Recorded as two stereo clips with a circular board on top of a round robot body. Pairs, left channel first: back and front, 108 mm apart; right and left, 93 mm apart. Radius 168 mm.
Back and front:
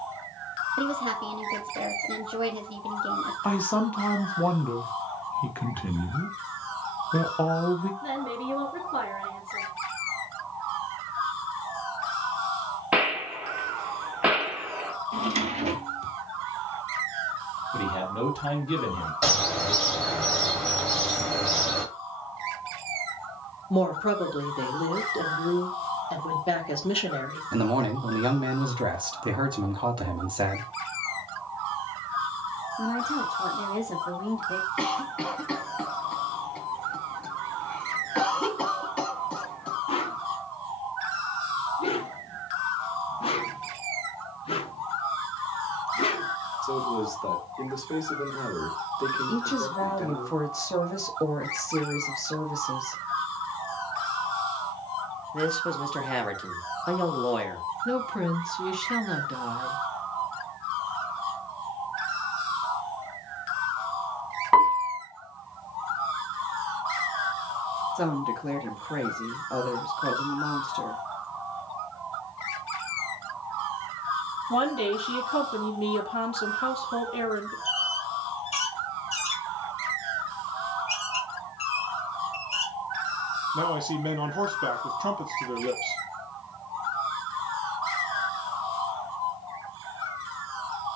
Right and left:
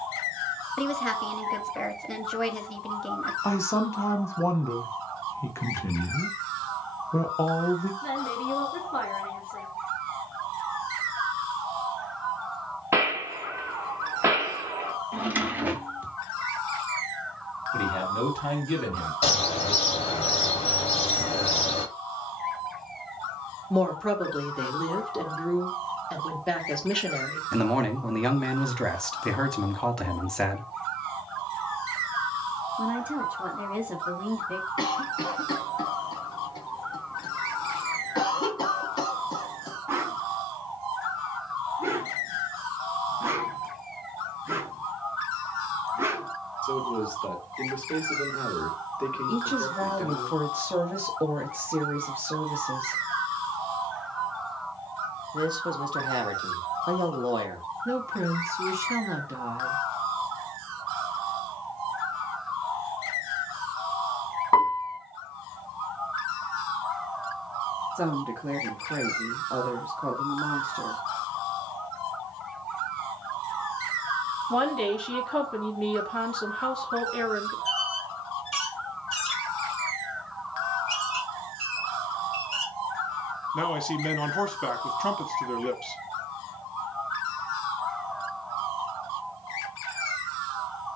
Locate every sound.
0.8 s a woman speaking: 5° right, 0.9 m
3.4 s a man speaking: 120° right, 0.9 m
8.0 s a woman speaking: 165° right, 1.8 m
12.9 s a gunshot: 70° left, 1.1 m
15.1 s a drawer: 15° left, 0.6 m
17.7 s a man speaking: 165° right, 1.7 m
19.2 s a bird: 95° right, 0.8 m
23.7 s a woman speaking: 170° right, 1.2 m
27.5 s a man speaking: 10° right, 1.0 m
32.8 s a woman speaking: 150° left, 1.3 m
34.8 s a cough: 105° right, 1.7 m
39.9 s a whoosh: 155° left, 0.5 m
46.6 s a man speaking: 155° right, 1.4 m
49.3 s a woman speaking: 145° left, 1.1 m
55.3 s a man speaking: 100° left, 0.9 m
57.9 s a woman speaking: 100° left, 1.1 m
64.5 s a piano: 95° right, 1.5 m
68.0 s a woman speaking: 100° left, 1.1 m
74.5 s a woman speaking: 170° right, 1.2 m
77.7 s a squeak: 175° right, 1.4 m
83.5 s a man speaking: 10° right, 1.1 m